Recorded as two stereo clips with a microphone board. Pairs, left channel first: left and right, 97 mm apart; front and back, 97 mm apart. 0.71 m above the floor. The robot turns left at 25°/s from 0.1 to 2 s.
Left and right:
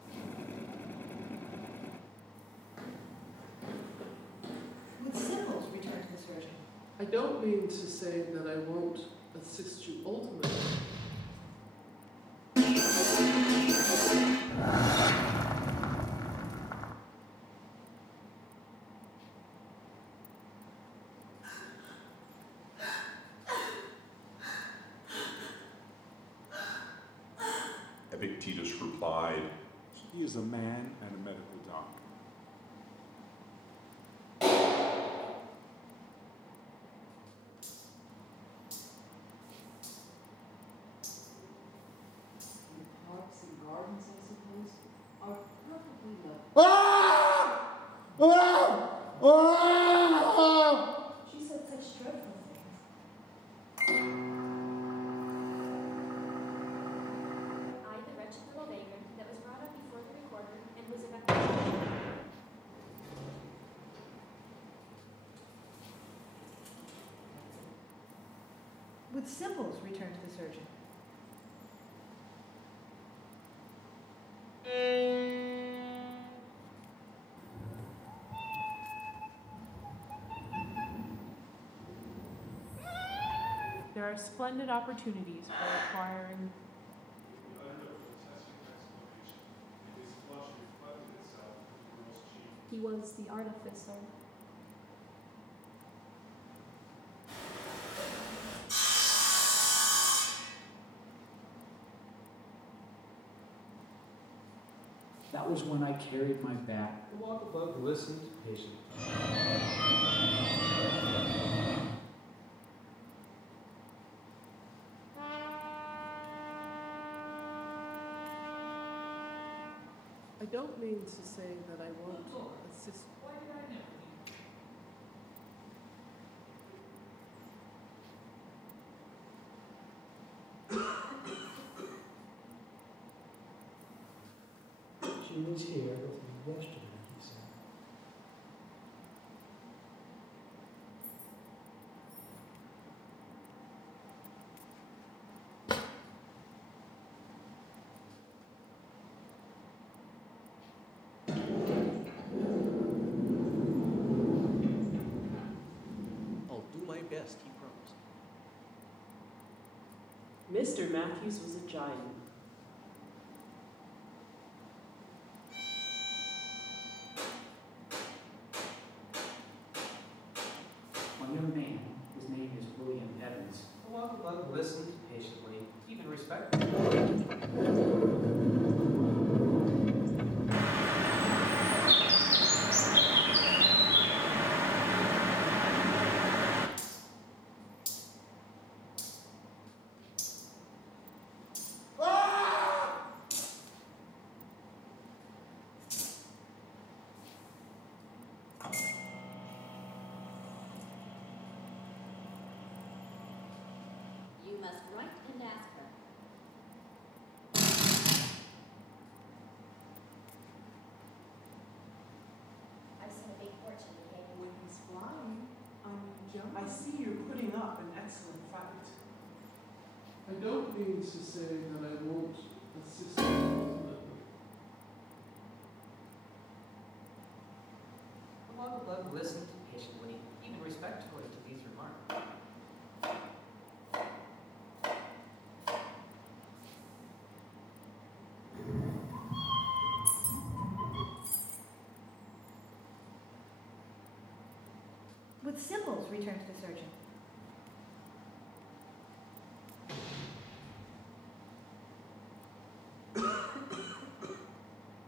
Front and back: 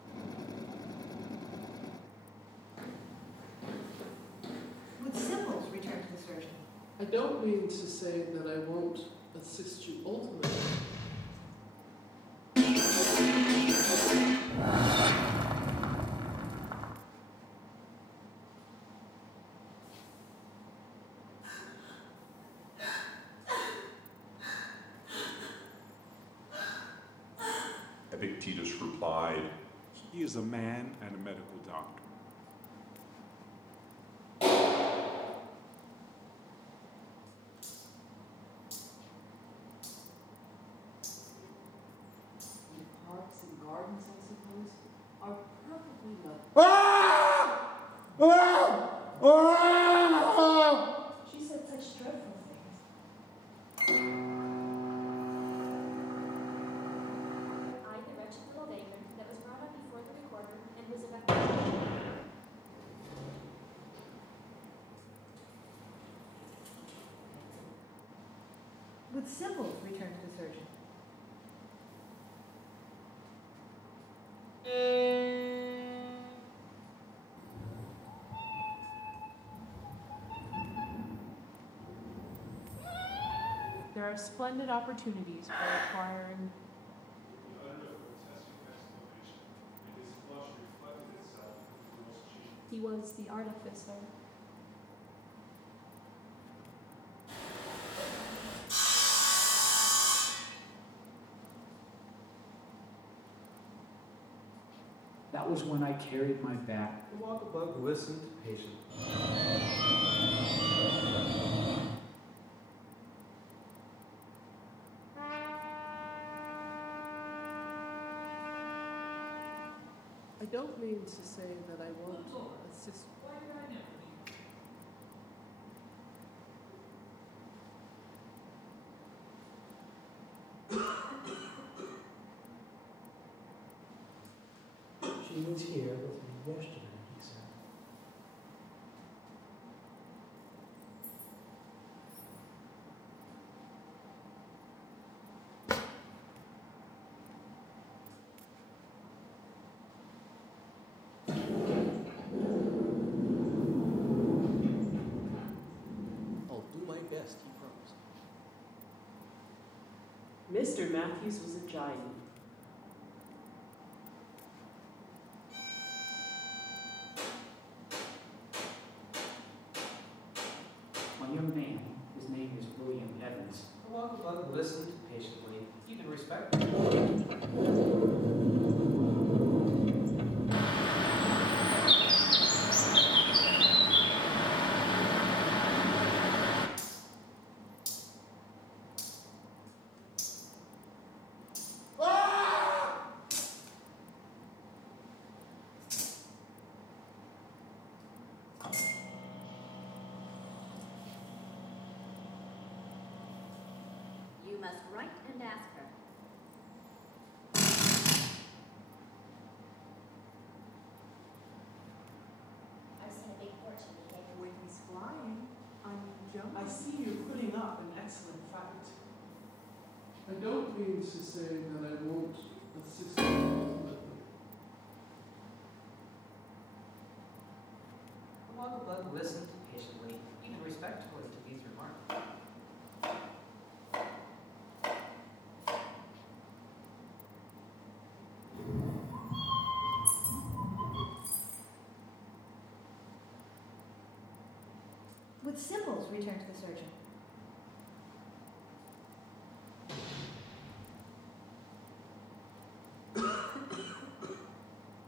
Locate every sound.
2.8 s footsteps: 5° right, 2.5 m; by 6.0 s 55° right, 1.3 m
5.0 s a woman speaking: 75° left, 3 m
7.0 s a woman speaking: 15° right, 2 m
10.4 s an explosion: 55° right, 0.6 m
12.6 s an alarm: 80° right, 1.7 m
14.5 s a whoosh: 140° left, 0.7 m
21.4 s crying: 5° right, 4 m
28.1 s a man speaking: 135° left, 0.9 m
30.1 s a man speaking: 95° left, 0.6 m
34.4 s a clap: 5° left, 3.5 m
37.6 s a dropped coin: 10° right, 5 m
42.7 s a woman speaking: 60° left, 1.9 m
46.6 s a scream: 60° left, 1.0 m
51.2 s a woman speaking: 20° right, 2 m
53.8 s a microwave: 140° right, 1.2 m
57.8 s a woman speaking: 15° right, 3 m
61.3 s an explosion: 5° right, 1.2 m
62.7 s a cupboard door: straight ahead, 2.5 m
69.1 s a woman speaking: 5° right, 0.8 m
74.6 s a violin: 10° right, 2 m
77.4 s a cat meowing: 5° left, 0.5 m
84.0 s a woman speaking: 30° left, 0.7 m
85.5 s breathing: 70° left, 2 m
87.4 s a man speaking: 15° left, 5 m
92.7 s a woman speaking: 75° right, 0.6 m
97.3 s breathing: straight ahead, 3.5 m
98.7 s sawing: 30° right, 3.5 m
105.3 s a man speaking: 50° left, 1.3 m
107.1 s a man speaking: 60° left, 2 m
108.9 s a phone ringing: 170° left, 0.6 m
115.2 s a trumpet: 60° left, 1.2 m
120.4 s a woman speaking: 40° right, 0.5 m
122.1 s a man speaking: straight ahead, 4 m
124.2 s a finger snap: 80° left, 2 m
130.7 s a cough: 25° right, 4.5 m
135.2 s a man speaking: 60° left, 2 m
141.0 s keys jangling: 20° left, 3.5 m
145.7 s a drawer: 55° left, 0.5 m
151.3 s a sliding door: 10° right, 4 m
156.5 s a woman speaking: 170° left, 0.6 m
160.5 s a woman speaking: 55° right, 1.7 m
165.5 s a violin: 5° right, 5 m
167.2 s a gunshot: 15° left, 4.5 m
171.2 s a man speaking: 15° left, 4.5 m
173.8 s a man speaking: 25° right, 3 m
176.5 s a sliding door: 170° left, 0.6 m
180.5 s a bird: 30° right, 0.7 m
186.8 s a dropped coin: 50° left, 3 m
192.0 s a scream: 30° left, 3 m
193.3 s crumpling: 85° left, 1.9 m
198.6 s a microwave: 25° left, 0.6 m
204.4 s a woman speaking: 70° left, 1.4 m
207.5 s a drill: 65° right, 0.9 m
213.0 s a woman speaking: 30° right, 4.5 m
214.3 s a woman speaking: 60° left, 2.0 m
216.5 s a woman speaking: 20° right, 3.5 m
220.3 s a woman speaking: 5° right, 4.5 m
223.2 s a piano: 115° right, 1.2 m
228.5 s a man speaking: 55° right, 2.5 m
232.1 s chopping: 45° right, 2.5 m
238.5 s a cat meowing: 5° left, 1.4 m
240.1 s keys jangling: 65° right, 2.0 m
245.4 s a woman speaking: 20° right, 1.0 m
249.9 s an explosion: 15° left, 2.0 m
253.1 s a cough: 40° right, 1.2 m